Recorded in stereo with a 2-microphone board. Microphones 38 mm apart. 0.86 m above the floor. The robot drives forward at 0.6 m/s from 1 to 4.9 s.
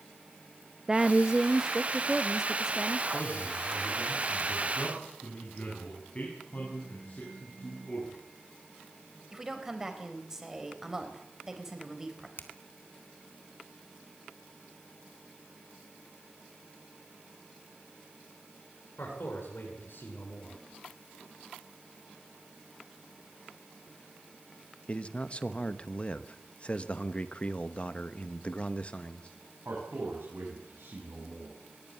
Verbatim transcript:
That is in strict accordance with the Spanish law. If we don't come back in, say, a month, they can send a relief party. Our floor is waiting to see no more. It is not so hard to live, says the hungry Creole daughter in The Grand Designs. Our floor is waiting to see no more.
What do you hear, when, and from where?
0.9 s a woman speaking: 15° right (ahead or behind), 0.5 m; by 3.0 s 5° right (ahead or behind), 1.5 m
3.1 s a man speaking: 40° left (ahead or behind), 6.5 m; by 8.1 s 35° left (ahead or behind), 7.5 m
9.3 s a woman speaking: 15° right (ahead or behind), 4.5 m
12.4 s a finger snap: 70° left (ahead or behind), 2 m
19.0 s a man speaking: 70° left (ahead or behind), 9 m
24.9 s a man speaking: 35° left (ahead or behind), 1.2 m
29.6 s a man speaking: 70° right (ahead or behind), 8 m